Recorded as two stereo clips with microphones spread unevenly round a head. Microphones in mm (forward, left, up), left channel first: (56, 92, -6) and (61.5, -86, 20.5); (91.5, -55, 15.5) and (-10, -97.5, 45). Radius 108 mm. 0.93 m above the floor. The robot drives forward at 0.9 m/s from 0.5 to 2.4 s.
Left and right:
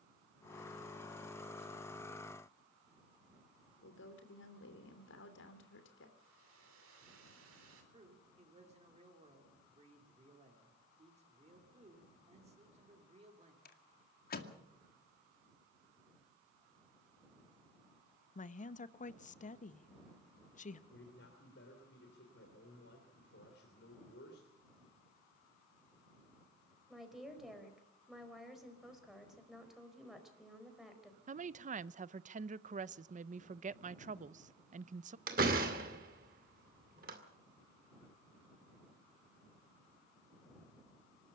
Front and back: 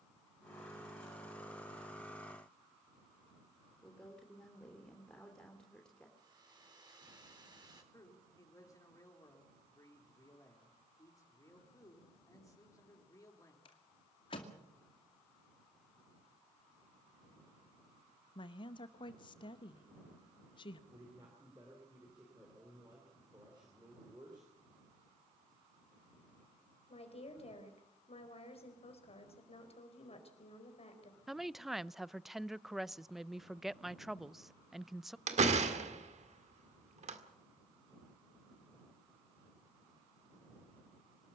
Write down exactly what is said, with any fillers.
We'll go to the young lady and bow down to her together. Fruit, he lives in a real world, breathes real air, eats real food, and sleeps under real blankets. My hands are quite steady. She... Would it not be better for me to take my own life before I should know the worst? My dear Derek, my wires and postcards have not told you much beyond the fact of... How many times have her tender caresses made me forget my troubles and console...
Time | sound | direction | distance
3.8 | a woman speaking | 105° left | 3 m
6.2 | a hair dryer | 105° right | 3.5 m
7.9 | a man speaking | 35° right | 3.5 m
13.7 | a rattle | 65° left | 2 m
18.4 | a woman speaking | 55° left | 0.9 m
20.9 | a man speaking | 130° left | 3 m
26.9 | a woman speaking | straight ahead | 4.5 m
31.3 | a woman speaking | 50° right | 0.6 m
35.3 | a door slam | 145° right | 2 m